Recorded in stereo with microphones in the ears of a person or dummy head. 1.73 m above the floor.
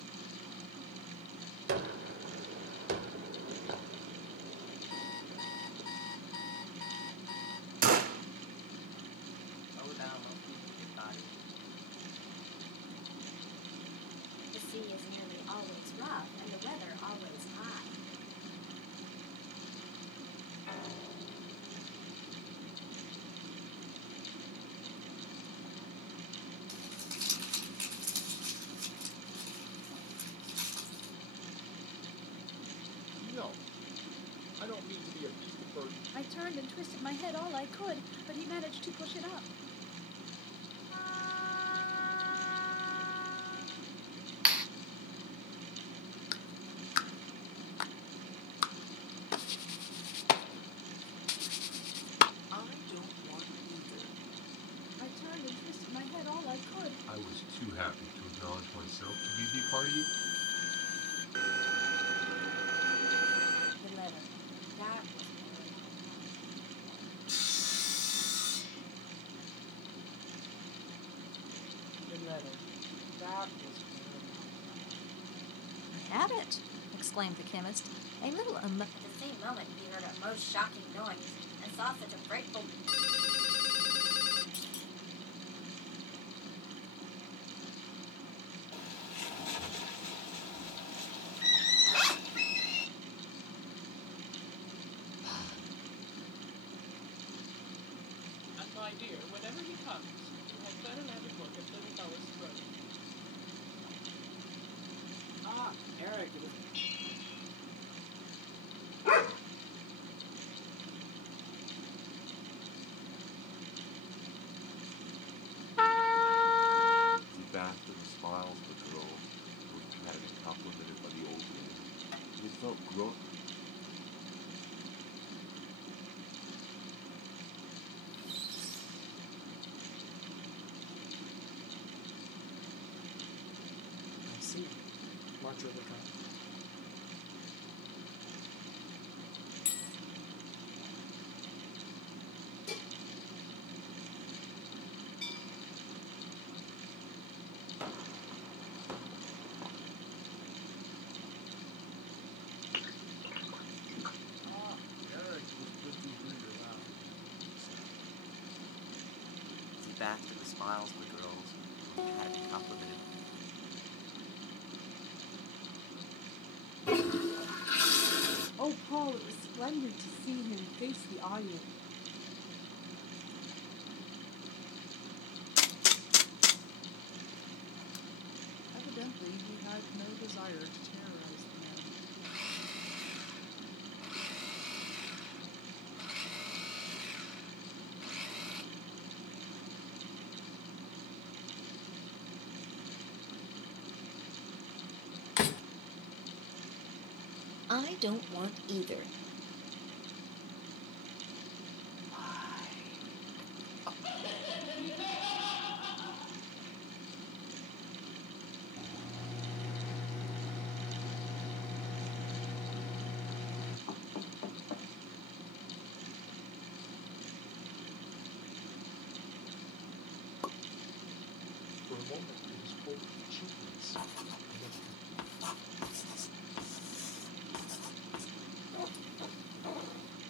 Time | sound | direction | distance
1.7 | a gunshot | 50° right (ahead or behind) | 0.6 m
4.9 | an alarm clock | 25° left (ahead or behind) | 1.3 m
7.8 | a gunshot | 50° right (ahead or behind) | 0.6 m
9.8 | a man speaking | 80° left | 3 m
14.5 | a woman speaking | 65° left (ahead or behind) | 2.5 m
20.7 | a piano | 50° left (ahead or behind) | 3 m
26.7 | crumpling | 20° right (ahead or behind) | 1.7 m
33.2 | a man speaking | 10° right (ahead or behind) | 0.6 m
36.1 | a woman speaking | 5° left (ahead or behind) | 0.7 m
40.9 | a trumpet | 35° left (ahead or behind) | 1.5 m
44.5 | a clap | 5° right (ahead or behind) | 1.3 m
46.3 | a clap | 55° left (ahead or behind) | 0.7 m
52.5 | a woman speaking | 50° left (ahead or behind) | 1.5 m
55.0 | a woman speaking | 60° left (ahead or behind) | 2.5 m
57.1 | a man speaking | 15° left (ahead or behind) | 3.5 m
59.0 | a violin | 40° left (ahead or behind) | 0.6 m
61.4 | a violin | 60° right (ahead or behind) | 0.7 m
63.8 | a woman speaking | 35° left (ahead or behind) | 1.8 m
67.3 | sawing | 45° left (ahead or behind) | 0.8 m
72.1 | a woman speaking | 25° left (ahead or behind) | 3.5 m
75.9 | a woman speaking | 55° left (ahead or behind) | 0.8 m
79.0 | a woman speaking | 15° left (ahead or behind) | 3.5 m
82.9 | a ringtone | 50° left (ahead or behind) | 1.9 m
84.5 | a clunk | 25° left (ahead or behind) | 1.4 m
88.7 | a bird | 45° left (ahead or behind) | 3.5 m
91.9 | a zipper | 5° right (ahead or behind) | 1.1 m
95.2 | breathing | 55° left (ahead or behind) | 2 m
98.6 | a woman speaking | 10° left (ahead or behind) | 3 m
105.4 | a man speaking | 40° right (ahead or behind) | 1.4 m
106.7 | a bell | 35° left (ahead or behind) | 0.6 m
109.0 | a dog barking | 45° left (ahead or behind) | 1.7 m
115.8 | a trumpet | 5° left (ahead or behind) | 0.6 m
117.3 | a man speaking | 45° left (ahead or behind) | 0.8 m
122.1 | tapping | 65° left (ahead or behind) | 2.5 m
128.1 | a squeak | 30° right (ahead or behind) | 0.8 m
134.3 | a man speaking | 65° left (ahead or behind) | 1.7 m
139.7 | a bell | 60° left (ahead or behind) | 2.5 m
142.7 | dishes clattering | 50° left (ahead or behind) | 4 m
145.2 | a bell | 10° left (ahead or behind) | 2.5 m
147.8 | a gunshot | 15° right (ahead or behind) | 0.7 m
152.7 | a gasp | 10° right (ahead or behind) | 1.8 m
154.4 | a man speaking | 60° right (ahead or behind) | 0.8 m
159.8 | a man speaking | 65° left (ahead or behind) | 1.1 m
162.0 | a piano | 45° left (ahead or behind) | 0.6 m
166.9 | a toilet flushing | 15° left (ahead or behind) | 2.5 m
168.6 | a woman speaking | 25° left (ahead or behind) | 0.7 m
175.6 | a gunshot | 80° left | 0.9 m
178.7 | a woman speaking | 70° left (ahead or behind) | 1.1 m
182.2 | a blender | 5° right (ahead or behind) | 1.1 m
195.4 | a door slam | 50° left (ahead or behind) | 0.7 m
197.7 | a woman speaking | 30° right (ahead or behind) | 0.6 m
202.1 | whispering | centre (ahead or behind) | 1.0 m
204.0 | laughter | 40° left (ahead or behind) | 1.0 m
208.8 | a microwave | 10° left (ahead or behind) | 3.5 m
213.9 | knocking | 60° left (ahead or behind) | 1.5 m
220.4 | a pop | 5° left (ahead or behind) | 0.7 m
221.9 | a man speaking | 30° left (ahead or behind) | 2 m
223.9 | writing | 70° left (ahead or behind) | 1.9 m
228.7 | a cat meowing | 50° left (ahead or behind) | 2.5 m